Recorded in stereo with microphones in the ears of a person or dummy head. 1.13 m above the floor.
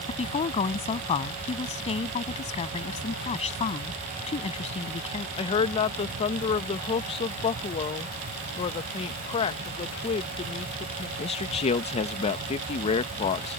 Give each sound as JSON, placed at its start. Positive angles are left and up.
{"t": 0.1, "sound": "a woman speaking", "side_deg": 30}
{"t": 5.4, "sound": "a woman speaking", "side_deg": 30}
{"t": 11.2, "sound": "a man speaking", "side_deg": 25}